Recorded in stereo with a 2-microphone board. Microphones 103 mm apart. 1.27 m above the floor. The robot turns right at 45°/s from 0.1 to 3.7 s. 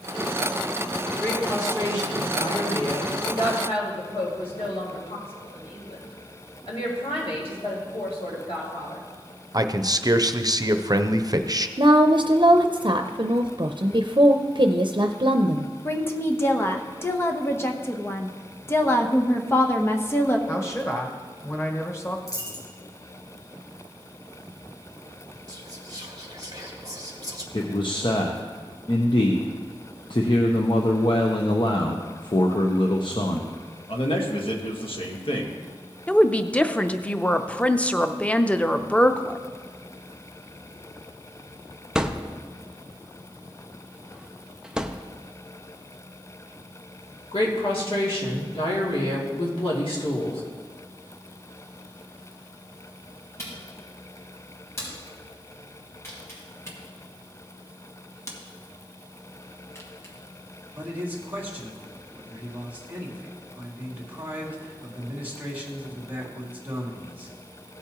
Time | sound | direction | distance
1.2 | a woman speaking | 25° left | 4 m
3.2 | a woman speaking | 50° left (ahead or behind) | 4.5 m
9.5 | a man speaking | 40° right (ahead or behind) | 0.6 m
11.8 | a woman speaking | 50° right (ahead or behind) | 0.5 m
15.8 | a woman speaking | 25° left (ahead or behind) | 1.0 m
20.5 | a man speaking | 30° left (ahead or behind) | 1.4 m
22.3 | a dropped coin | 35° left (ahead or behind) | 3 m
25.5 | whispering | 35° right (ahead or behind) | 1.8 m
27.5 | a man speaking | 50° left (ahead or behind) | 0.8 m
33.9 | a man speaking | 60° left (ahead or behind) | 1.5 m
36.1 | a woman speaking | 10° left (ahead or behind) | 0.6 m
42.0 | a thud | 5° right (ahead or behind) | 0.5 m
47.3 | a woman speaking | 65° left (ahead or behind) | 2.5 m
53.4 | a camera shutter | 25° left (ahead or behind) | 5 m
56.7 | a camera shutter | 30° left (ahead or behind) | 1.6 m
60.8 | a man speaking | 20° right (ahead or behind) | 3 m